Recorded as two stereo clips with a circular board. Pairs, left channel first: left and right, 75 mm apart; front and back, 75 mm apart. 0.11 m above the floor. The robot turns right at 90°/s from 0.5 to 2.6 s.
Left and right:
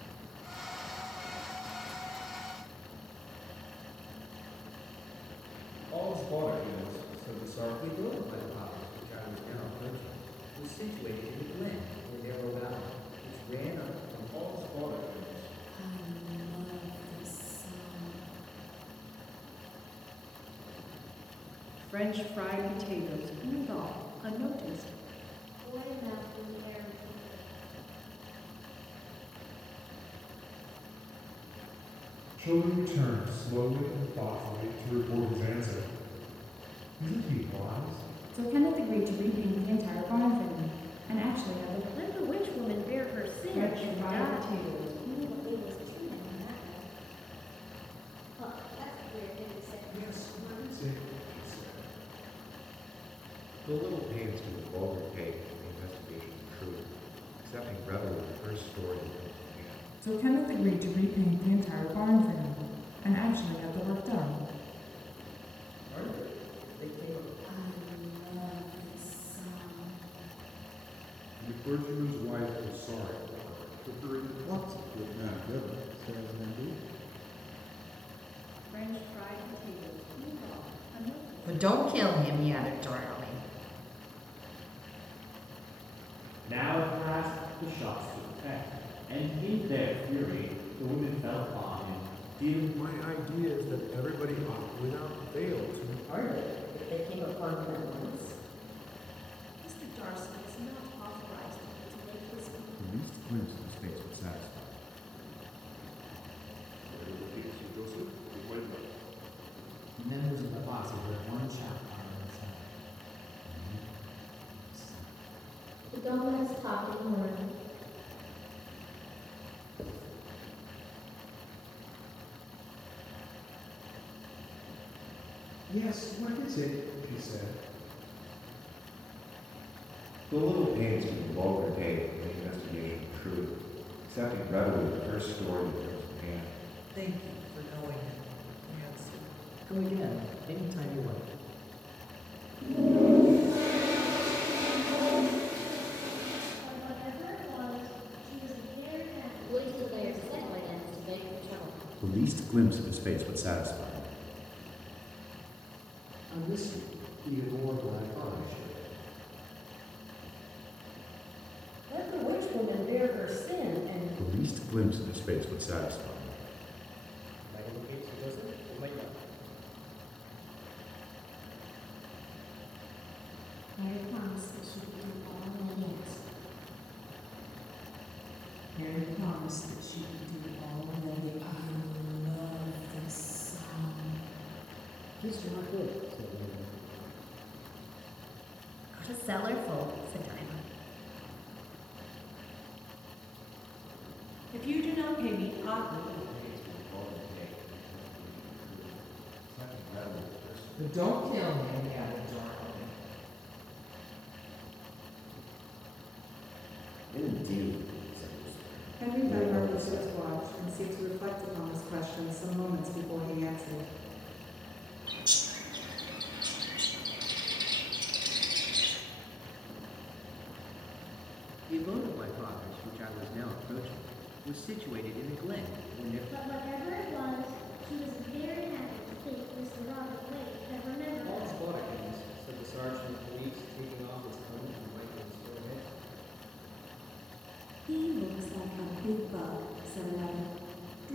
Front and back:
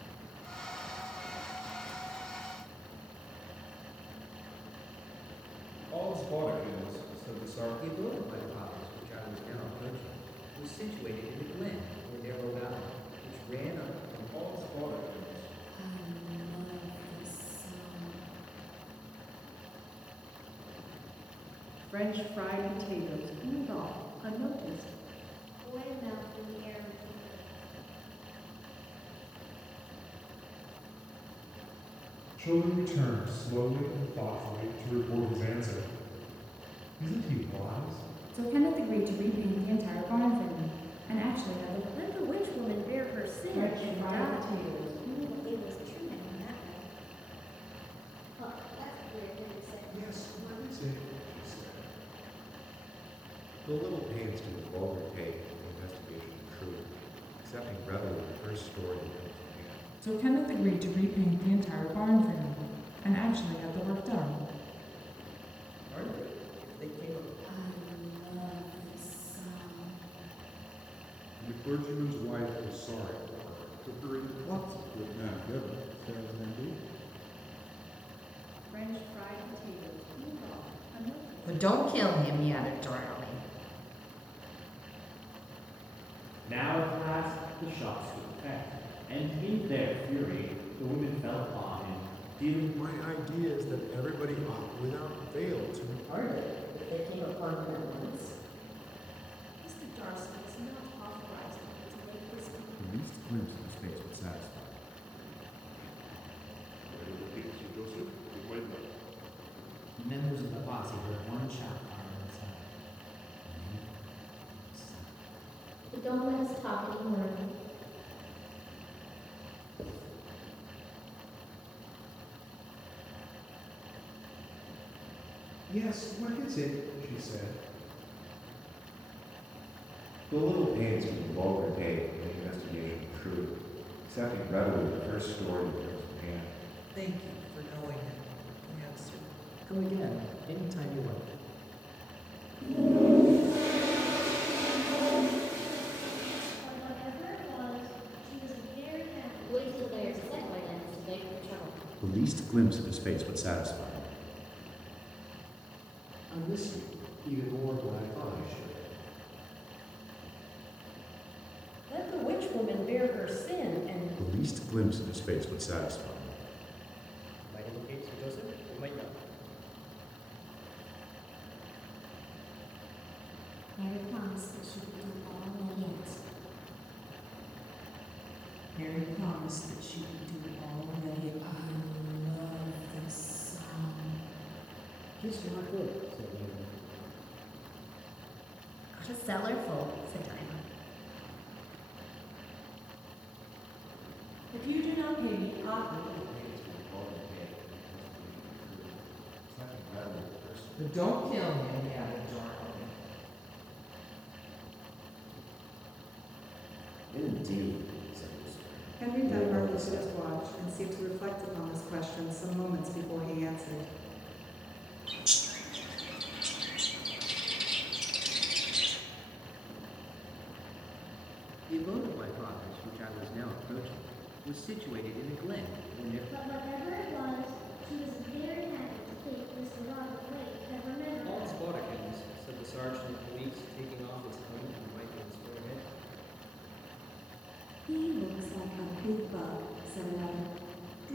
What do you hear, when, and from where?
5.9 s a man speaking: 80° left, 1.6 m
7.8 s a man speaking: 105° left, 2 m
14.3 s a man speaking: 135° right, 3 m
15.7 s a woman speaking: 175° right, 2.5 m
21.8 s a woman speaking: 170° right, 1.5 m
25.6 s a woman speaking: 110° right, 2.5 m
32.4 s a man speaking: 80° right, 2 m
38.3 s a woman speaking: 130° right, 2 m
42.0 s a woman speaking: 145° left, 1.5 m
43.4 s a woman speaking: 175° left, 2.5 m
45.4 s a woman speaking: 85° right, 2 m
48.4 s a woman speaking: 175° left, 3.5 m
49.9 s a man speaking: 145° left, 4 m
53.7 s a man speaking: 90° right, 1.4 m
60.0 s a woman speaking: 70° left, 1.7 m
65.9 s a woman speaking: 90° left, 2 m
67.4 s a woman speaking: 150° right, 4 m
71.4 s a man speaking: 110° right, 1.2 m
74.4 s a man speaking: 65° right, 2.0 m
78.7 s a woman speaking: 130° left, 1.7 m
81.5 s a woman speaking: 45° right, 1.2 m
86.5 s a man speaking: 120° right, 1.8 m
92.7 s a man speaking: 85° left, 1.3 m
96.1 s a woman speaking: 160° left, 3 m
99.6 s a woman speaking: 175° left, 2 m
102.8 s a man speaking: 40° left, 1.3 m
106.8 s a man speaking: 110° right, 1.8 m
110.0 s a man speaking: 80° right, 2.5 m
115.9 s a woman speaking: 95° right, 3 m
119.8 s writing: 160° right, 2.5 m
125.7 s a man speaking: 80° left, 2.5 m
130.3 s a man speaking: 135° right, 2 m
136.9 s a woman speaking: 85° right, 1.7 m
139.7 s a man speaking: 105° right, 1.3 m
142.6 s a toilet flushing: 125° right, 4 m
146.6 s a woman speaking: 80° right, 2.5 m
149.5 s a woman speaking: 75° right, 4.5 m
152.0 s a man speaking: 110° right, 1.3 m
156.3 s a man speaking: 110° right, 3 m
161.9 s a woman speaking: 80° right, 2 m
164.2 s a man speaking: 80° right, 1.1 m
167.5 s a man speaking: 80° right, 1.8 m
173.8 s a woman speaking: 95° left, 3.5 m
178.8 s a woman speaking: 85° left, 2.5 m
181.4 s a woman speaking: straight behind, 2.5 m
185.2 s a man speaking: 80° left, 2.5 m
188.9 s a woman speaking: 55° right, 1.3 m
194.5 s a woman speaking: 175° left, 2.5 m
195.9 s a man speaking: 90° left, 3 m
200.8 s a woman speaking: 70° right, 2.5 m
207.1 s a man speaking: 140° left, 2 m
209.0 s a woman speaking: 95° right, 1.5 m
215.1 s a bird: 100° right, 0.8 m
221.7 s a man speaking: 125° right, 1.1 m
226.3 s a woman speaking: 170° right, 1.8 m
231.2 s a man speaking: 90° right, 1.6 m
237.9 s a woman speaking: 120° right, 1.4 m